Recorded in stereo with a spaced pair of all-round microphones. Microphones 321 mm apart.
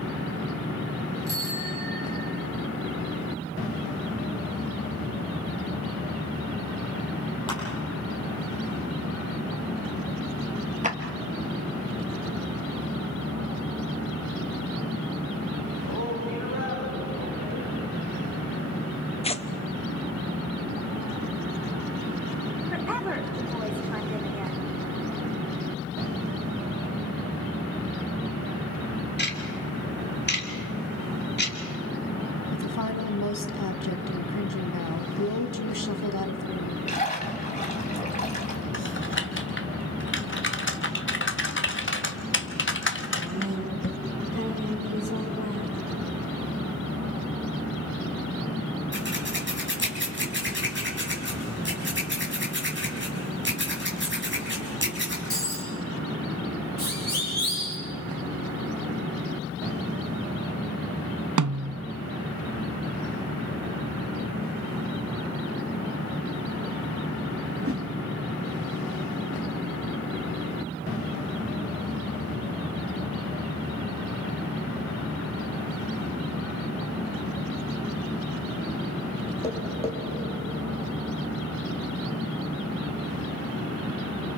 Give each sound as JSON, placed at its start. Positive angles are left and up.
{"t": 1.3, "sound": "a bicycle bell", "side_deg": 55, "distance_m": 6.0}
{"t": 7.5, "sound": "crushing", "side_deg": 15, "distance_m": 7.0}
{"t": 10.8, "sound": "a clap", "side_deg": -25, "distance_m": 1.6}
{"t": 15.8, "sound": "a man speaking", "side_deg": 55, "distance_m": 6.0}
{"t": 19.2, "sound": "tearing paper", "side_deg": 20, "distance_m": 0.6}
{"t": 22.7, "sound": "a woman speaking", "side_deg": -5, "distance_m": 3.0}
{"t": 29.2, "sound": "ticking", "side_deg": 30, "distance_m": 2.5}
{"t": 32.5, "sound": "a woman speaking", "side_deg": 80, "distance_m": 1.0}
{"t": 36.9, "sound": "a splash", "side_deg": 20, "distance_m": 2.5}
{"t": 38.7, "sound": "typing on a keyboard", "side_deg": 35, "distance_m": 1.1}
{"t": 43.1, "sound": "a woman speaking", "side_deg": -45, "distance_m": 7.0}
{"t": 48.9, "sound": "scissors", "side_deg": -35, "distance_m": 4.5}
{"t": 55.3, "sound": "breaking glass", "side_deg": 45, "distance_m": 4.0}
{"t": 56.8, "sound": "a siren", "side_deg": 30, "distance_m": 8.5}
{"t": 61.4, "sound": "a snare drum", "side_deg": -65, "distance_m": 0.5}
{"t": 67.5, "sound": "a whoosh", "side_deg": -45, "distance_m": 2.0}
{"t": 79.4, "sound": "tapping", "side_deg": 20, "distance_m": 3.0}